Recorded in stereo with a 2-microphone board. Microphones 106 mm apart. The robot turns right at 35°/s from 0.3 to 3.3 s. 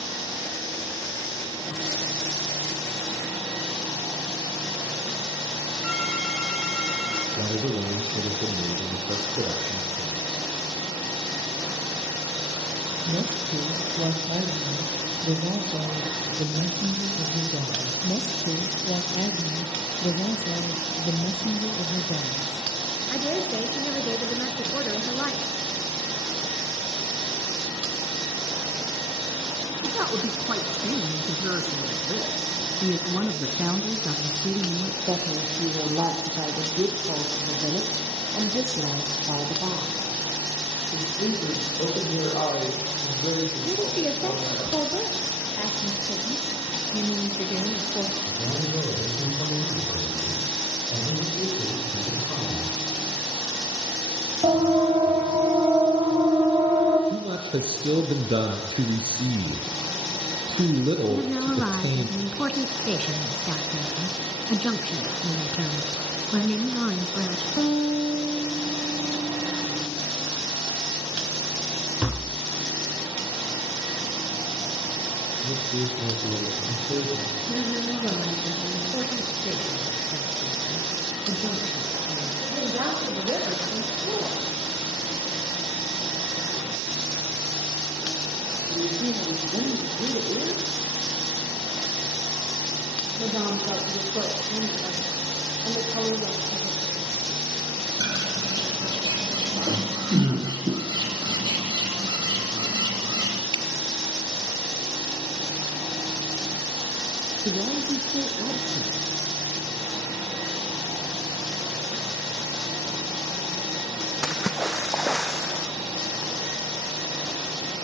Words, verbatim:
La resoconanza del tormento mi fa sperare insieme. Must be what I want, the Lord the messenger of your God. Must be what I want, the Lord the messenger of your God. I dare say she never gave a domestic order in her life. That would be quite tame in comparison with this. He is one of the founders of the City Unit. Better he were left by the good folk of the village and his life by the boss. His sleepers open your eyes and very good. What is the effect of cold breath? Asked Miss Piggy. You mean the game, of course. One day they can come into the person, and in the future they can come. Too much has still been done to receive. Too little we have now arrived at an important station in South Hampton, a junction, you may term it, where many lines branch. This is what we are considering. We have now arrived at an important station in South Hampton, a junction. Even down to the river and shore. Madame felt the reproach and and the color went to her face. Why is he so absent?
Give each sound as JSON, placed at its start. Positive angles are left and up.
{"t": 5.8, "sound": "a phone ringing", "side_deg": 0, "distance_m": 1.8}
{"t": 7.4, "sound": "a man speaking", "side_deg": -55, "distance_m": 2.5}
{"t": 13.1, "sound": "a woman speaking", "side_deg": -55, "distance_m": 3.0}
{"t": 18.0, "sound": "a woman speaking", "side_deg": 65, "distance_m": 2.5}
{"t": 23.1, "sound": "a woman speaking", "side_deg": 20, "distance_m": 1.7}
{"t": 29.8, "sound": "a woman speaking", "side_deg": -30, "distance_m": 1.2}
{"t": 32.8, "sound": "a woman speaking", "side_deg": -15, "distance_m": 1.5}
{"t": 35.1, "sound": "a woman speaking", "side_deg": -35, "distance_m": 3.5}
{"t": 40.9, "sound": "a woman speaking", "side_deg": 70, "distance_m": 6.5}
{"t": 43.6, "sound": "a woman speaking", "side_deg": 20, "distance_m": 2.5}
{"t": 48.3, "sound": "a man speaking", "side_deg": 40, "distance_m": 9.5}
{"t": 54.4, "sound": "a siren", "side_deg": -60, "distance_m": 4.5}
{"t": 57.1, "sound": "a man speaking", "side_deg": -55, "distance_m": 2.5}
{"t": 61.1, "sound": "a woman speaking", "side_deg": 10, "distance_m": 1.5}
{"t": 67.6, "sound": "a guitar", "side_deg": 40, "distance_m": 4.0}
{"t": 72.0, "sound": "tapping", "side_deg": -10, "distance_m": 0.6}
{"t": 75.4, "sound": "a man speaking", "side_deg": -35, "distance_m": 4.5}
{"t": 77.5, "sound": "a woman speaking", "side_deg": 5, "distance_m": 3.0}
{"t": 82.4, "sound": "a woman speaking", "side_deg": -40, "distance_m": 9.5}
{"t": 88.7, "sound": "a woman speaking", "side_deg": -75, "distance_m": 6.0}
{"t": 93.2, "sound": "a woman speaking", "side_deg": -30, "distance_m": 7.5}
{"t": 98.0, "sound": "a bird", "side_deg": -40, "distance_m": 3.5}
{"t": 103.5, "sound": "dripping", "side_deg": -50, "distance_m": 0.9}
{"t": 107.4, "sound": "a woman speaking", "side_deg": -30, "distance_m": 2.0}
{"t": 114.2, "sound": "a splash", "side_deg": 0, "distance_m": 1.7}